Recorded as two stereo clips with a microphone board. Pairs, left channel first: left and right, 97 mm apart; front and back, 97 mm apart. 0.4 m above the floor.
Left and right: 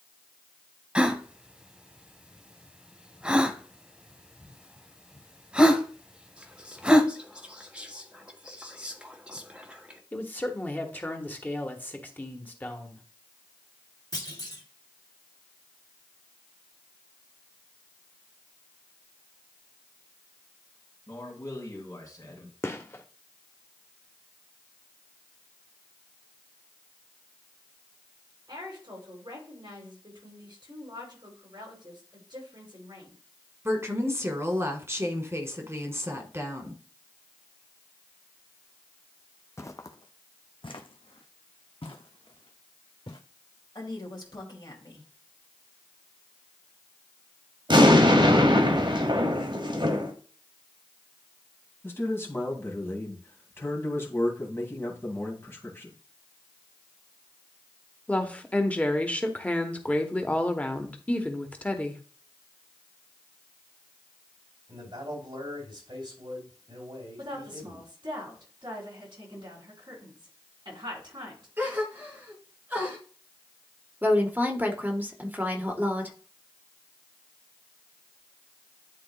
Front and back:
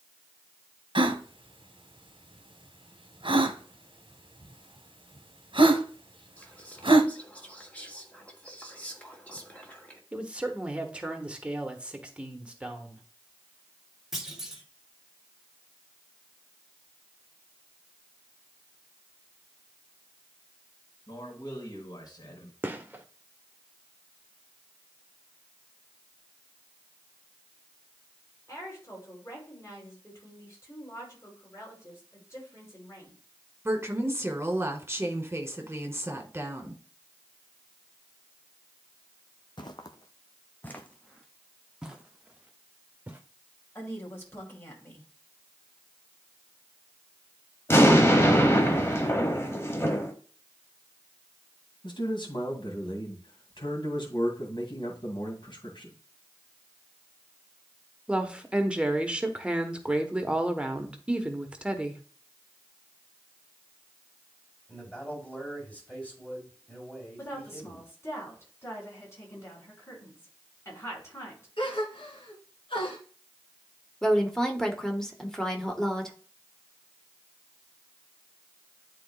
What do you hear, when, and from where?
0.9 s a gasp: 170° right, 0.7 m
6.4 s whispering: 35° right, 1.4 m
10.1 s a man speaking: 120° left, 1.1 m
14.1 s a clunk: 95° left, 1.9 m
21.1 s a man speaking: 40° left, 3 m
22.6 s a gunshot: 125° left, 0.9 m
28.5 s a woman speaking: 55° right, 4.5 m
33.6 s a woman speaking: 135° right, 1.2 m
39.6 s footsteps: 30° left, 0.9 m; by 43.2 s 110° left, 2 m
43.8 s a woman speaking: 60° left, 2 m
47.7 s an explosion: 60° right, 1.1 m
51.8 s a man speaking: 30° left, 2 m
58.1 s a woman speaking: 125° left, 0.9 m
64.7 s a man speaking: 70° right, 2.5 m
67.2 s a woman speaking: 60° right, 3 m
71.6 s a gasp: 20° right, 1.8 m
74.0 s a woman speaking: 65° right, 1.1 m